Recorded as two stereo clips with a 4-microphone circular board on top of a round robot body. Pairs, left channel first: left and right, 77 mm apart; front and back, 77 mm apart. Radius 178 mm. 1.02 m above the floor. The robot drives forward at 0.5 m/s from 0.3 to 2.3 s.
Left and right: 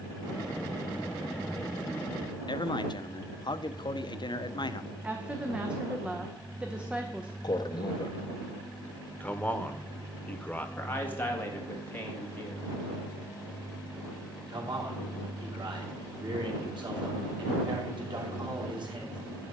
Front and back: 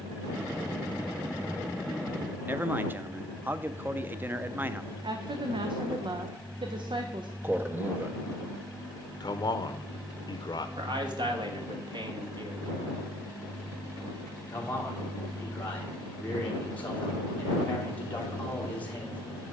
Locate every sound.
2.5 s a man speaking: 115° left, 0.6 m
5.0 s a woman speaking: 165° right, 0.8 m
7.4 s a man speaking: 115° left, 0.6 m
9.2 s a man speaking: 20° left, 0.7 m
10.8 s a man speaking: 155° left, 1.8 m
14.5 s a man speaking: 70° right, 3 m